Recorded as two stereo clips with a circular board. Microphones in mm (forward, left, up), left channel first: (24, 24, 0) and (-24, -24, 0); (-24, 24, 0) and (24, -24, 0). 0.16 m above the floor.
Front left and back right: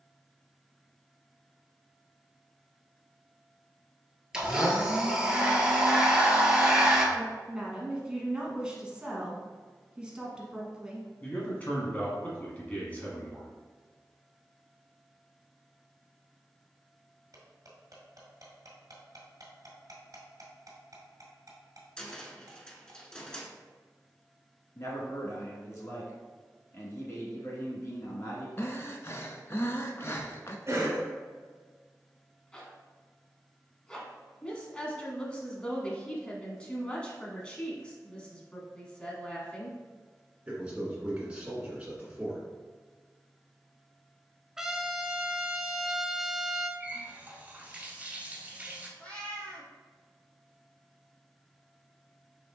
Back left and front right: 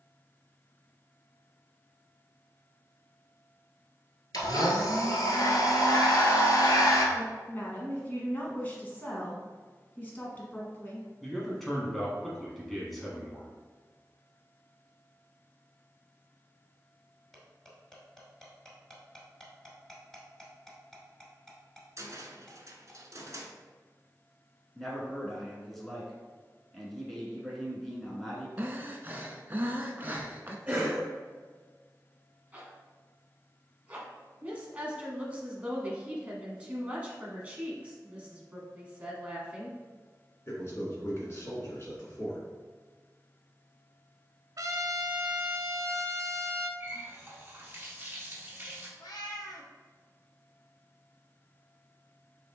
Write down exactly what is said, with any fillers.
But, madam, if you do not wish to sell—" He stopped abruptly. The other turned about quickly to gaze heavenward. Never heard I of his like, and he bade Ibrahim bin al-Mahdi. Miss Esther looks as though the heat had been too much for her cheeks, Missus Brookley said, laughing. It was those wicked soldiers at the fort.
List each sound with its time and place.
4.3 s a blender: 145° left, 1.0 m
7.2 s a woman speaking: 160° left, 1.1 m
11.2 s a man speaking: 45° left, 1.3 m
17.3 s cutlery clinking: 140° right, 1.5 m
22.0 s a cupboard door: 30° right, 0.7 m
24.8 s a man speaking: 45° left, 1.5 m
28.6 s breathing: 5° left, 0.5 m
30.7 s a cough: 120° right, 1.6 m
32.5 s a zipper: 15° right, 1.2 m
34.4 s a woman speaking: 5° right, 1.1 m
40.5 s a man speaking: 155° left, 1.9 m
44.6 s a trumpet: 55° right, 0.6 m
46.8 s a running tap: 85° right, 1.0 m
49.0 s a cat meowing: 115° left, 1.2 m